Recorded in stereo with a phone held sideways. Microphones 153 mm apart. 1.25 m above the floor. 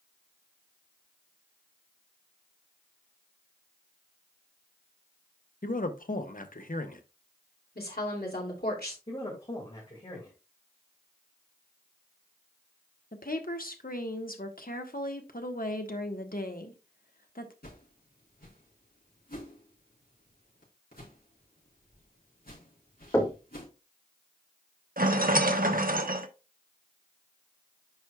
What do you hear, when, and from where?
5.6 s a man speaking: 65° left (ahead or behind), 0.9 m
7.8 s a woman speaking: 80° left, 2.5 m
9.1 s a man speaking: 35° left (ahead or behind), 2 m
13.1 s a woman speaking: 70° left (ahead or behind), 1.2 m
17.6 s a whoosh: 80° left, 4 m
23.1 s knocking: 20° left (ahead or behind), 1.7 m
25.0 s a rattle: 65° right (ahead or behind), 0.8 m